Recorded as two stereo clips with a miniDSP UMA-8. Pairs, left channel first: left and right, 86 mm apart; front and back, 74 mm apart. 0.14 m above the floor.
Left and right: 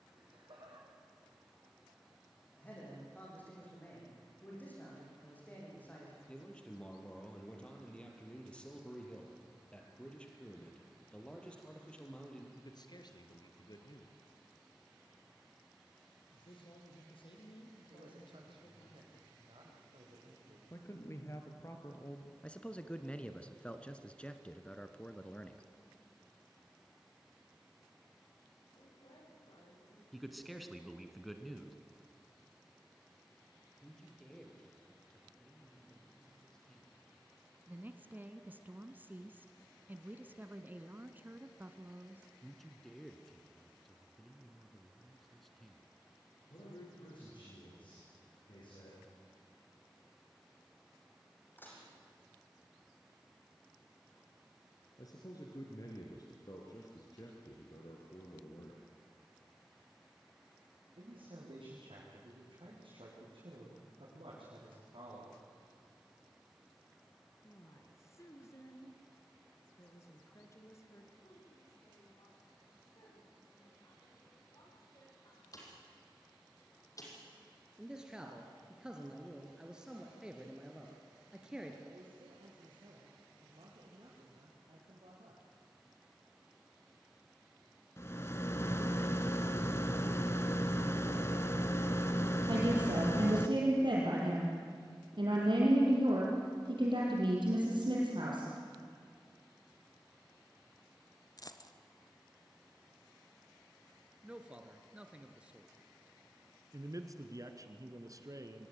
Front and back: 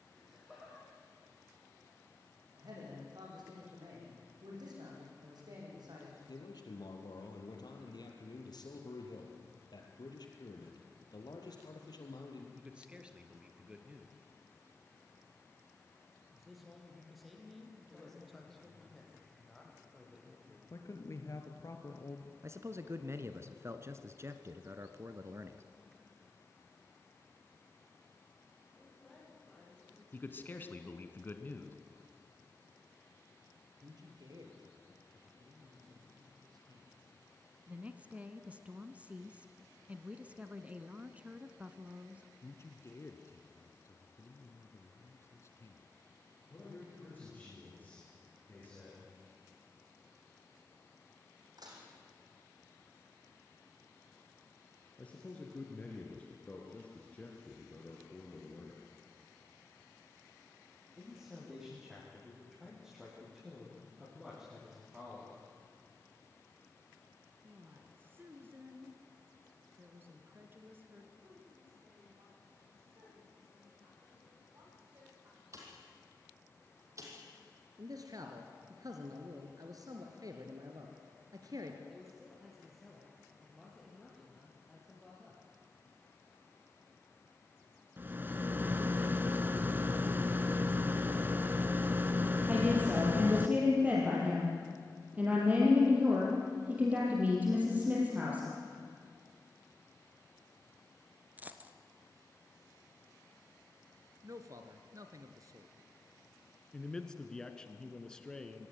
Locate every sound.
0.1 s laughter: 95° right, 5 m; by 2.2 s 90° right, 6 m
2.6 s a man speaking: 160° left, 9 m
6.3 s a man speaking: 10° left, 3.5 m
12.6 s a man speaking: 105° left, 2.5 m
16.3 s a man speaking: 90° left, 4.5 m
17.9 s a man speaking: 85° right, 5 m
20.7 s a man speaking: 35° left, 2.5 m
22.4 s a man speaking: 160° left, 1.4 m
28.7 s a woman speaking: 90° left, 10 m
30.1 s a man speaking: straight ahead, 1.6 m
33.8 s a man speaking: 170° left, 4 m
37.7 s a woman speaking: 130° right, 1.2 m
42.4 s a man speaking: straight ahead, 1.5 m
46.5 s a man speaking: 65° left, 10 m
51.6 s dishes clattering: 155° left, 5 m
55.0 s a man speaking: 65° left, 2.5 m
61.0 s a man speaking: 95° right, 6 m
67.4 s a woman speaking: 130° left, 2.5 m
71.2 s a woman speaking: 130° left, 9 m
75.5 s a pop: 135° left, 4.5 m
77.8 s a man speaking: 170° right, 2.0 m
81.9 s a man speaking: 90° right, 3.5 m
88.0 s a rattle: 135° left, 1.0 m
92.5 s a woman speaking: 110° right, 4.5 m
101.4 s a dropped coin: 120° left, 1.0 m
104.2 s a man speaking: 165° right, 1.7 m
106.7 s a man speaking: 75° right, 1.7 m